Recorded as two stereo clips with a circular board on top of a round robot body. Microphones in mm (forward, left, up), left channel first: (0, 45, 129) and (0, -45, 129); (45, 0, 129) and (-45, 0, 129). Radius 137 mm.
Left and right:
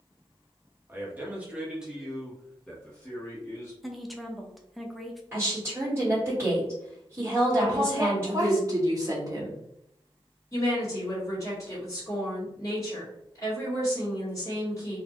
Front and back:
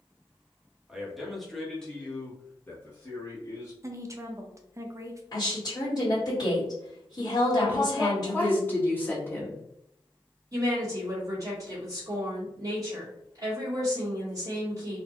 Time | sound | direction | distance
0.9 | a man speaking | 105° right | 1.5 m
3.8 | a woman speaking | straight behind | 0.8 m
5.3 | a woman speaking | 30° right | 2.0 m
7.6 | a woman speaking | 60° right | 1.8 m
10.5 | a woman speaking | 135° left | 2.0 m